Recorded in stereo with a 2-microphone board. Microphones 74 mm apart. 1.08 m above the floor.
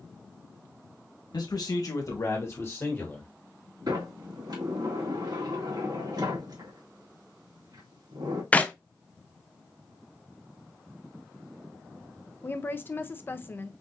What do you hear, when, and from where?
1.3 s a man speaking: 65° left (ahead or behind), 1.6 m; by 3.3 s 25° left (ahead or behind), 2.5 m
3.9 s a sliding door: 65° right (ahead or behind), 2.0 m
8.5 s a clap: 20° left (ahead or behind), 0.5 m
12.4 s a woman speaking: 30° left (ahead or behind), 0.6 m